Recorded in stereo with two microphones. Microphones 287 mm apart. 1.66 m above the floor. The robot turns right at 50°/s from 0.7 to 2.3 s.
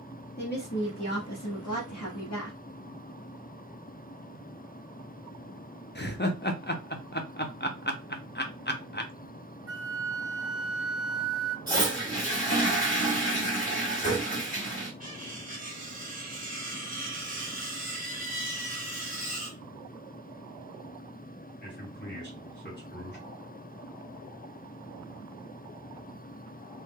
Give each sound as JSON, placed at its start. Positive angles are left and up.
{"t": 0.4, "sound": "a woman speaking", "azimuth_deg": 40, "distance_m": 0.8}
{"t": 6.0, "sound": "laughter", "side_deg": 35, "distance_m": 0.5}
{"t": 9.7, "sound": "a flute", "side_deg": -55, "distance_m": 0.6}
{"t": 11.7, "sound": "a toilet flushing", "side_deg": 30, "distance_m": 1.6}
{"t": 15.0, "sound": "cutlery clinking", "side_deg": -30, "distance_m": 0.8}
{"t": 21.6, "sound": "a man speaking", "side_deg": 35, "distance_m": 1.3}